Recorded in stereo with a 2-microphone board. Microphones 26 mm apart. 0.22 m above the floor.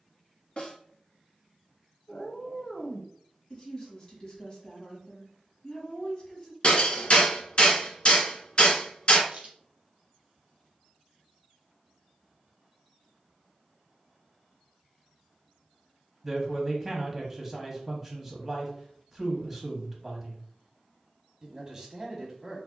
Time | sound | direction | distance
0.6 | a snare drum | 60° left (ahead or behind) | 1.8 m
2.1 | a cat meowing | 65° left (ahead or behind) | 1.7 m
3.5 | a woman speaking | 35° left (ahead or behind) | 1.5 m
6.6 | hammering | 45° left (ahead or behind) | 1.2 m
9.3 | a crack | 45° right (ahead or behind) | 1.8 m
16.2 | a man speaking | centre (ahead or behind) | 1.0 m
21.4 | a man speaking | 15° right (ahead or behind) | 1.3 m